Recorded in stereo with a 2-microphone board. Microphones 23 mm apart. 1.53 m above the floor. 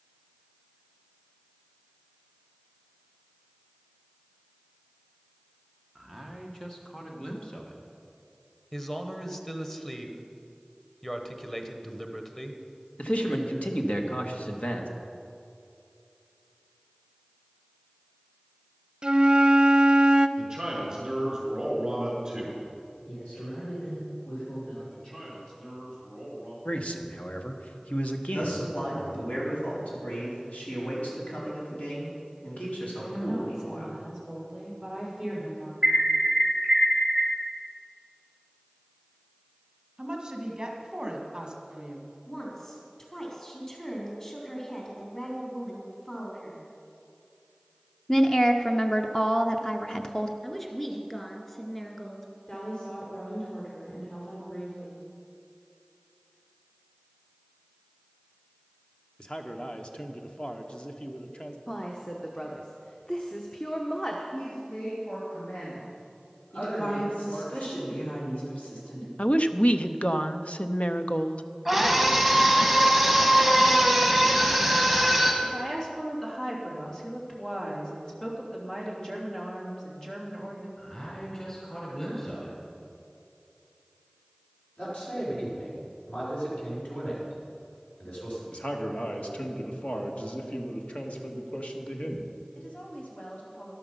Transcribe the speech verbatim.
I just caught a glimpse of it. His honor is still asleep, he articulated deliberately. The fishermen continued their cautious advance. The child's nerves were all wrought up too. Yeah, surrounded them with open The arms. child's nerves were all wrought up Racing, too. however, he was Thus again. supplying with the wherewithal to breathe as she awaits the coming of the game and keeps herself I cool know he said meanwhile. violence boldly, but I fear him not. How much did he get for it? Asked William. Once, twice, she turned and shook her head at the ragged woman who followed her. Then Eric remembered all that Ivra had told him. I wish we had gone, said Marigold. Sally saw it running toward her and held on bravely. His haggard eyes turned to Defarge as if he would have trans- Why, said the brothers, this is pure mud. He's paid for commandment. He declined suspicion, Eunymus persisted. I wish we had gone, said Marigold. If I asked one of the High Brows, he looked wise and spoke of the might of German arms and German organ. I just caught a glimpse of it. That same evening, my visit came to an end. And this was... His haggard eyes turned to Defarge as if he would have transferred the question to him. It is always well to follow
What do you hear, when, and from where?
6.0 s a man speaking: centre (ahead or behind), 1.3 m; by 7.8 s 40° left (ahead or behind), 2 m
8.7 s a man speaking: 20° left (ahead or behind), 1.3 m
13.0 s a man speaking: 80° left, 1.6 m
19.0 s a flute: 40° right (ahead or behind), 0.5 m
20.4 s a man speaking: 25° right (ahead or behind), 5.5 m
23.1 s a man speaking: 65° left (ahead or behind), 5.5 m
24.9 s a man speaking: 30° left (ahead or behind), 4.5 m
26.6 s a man speaking: 75° left (ahead or behind), 1.3 m
28.3 s a man speaking: 80° left, 4.5 m
33.0 s a woman speaking: 5° left (ahead or behind), 6 m
35.8 s an alarm: 20° right (ahead or behind), 5.5 m
40.0 s a woman speaking: 30° right (ahead or behind), 2 m
42.3 s a woman speaking: 25° left (ahead or behind), 3.5 m
48.1 s a woman speaking: 30° left (ahead or behind), 0.7 m
50.4 s a woman speaking: 15° left (ahead or behind), 2 m
52.5 s a woman speaking: 50° left (ahead or behind), 4 m
59.2 s a man speaking: 45° left (ahead or behind), 1.1 m
61.7 s a woman speaking: 40° left (ahead or behind), 1.1 m
64.3 s a man speaking: 90° left, 3.5 m
66.5 s a woman speaking: 80° left, 5 m
69.2 s a woman speaking: 65° left (ahead or behind), 0.7 m
71.7 s a scream: 10° left (ahead or behind), 1.3 m
75.4 s a woman speaking: 30° left (ahead or behind), 3 m
80.8 s a man speaking: 25° left (ahead or behind), 4.5 m
84.8 s a man speaking: 65° left (ahead or behind), 5 m
88.5 s a man speaking: 70° left (ahead or behind), 1.6 m
92.5 s a woman speaking: 80° left, 3 m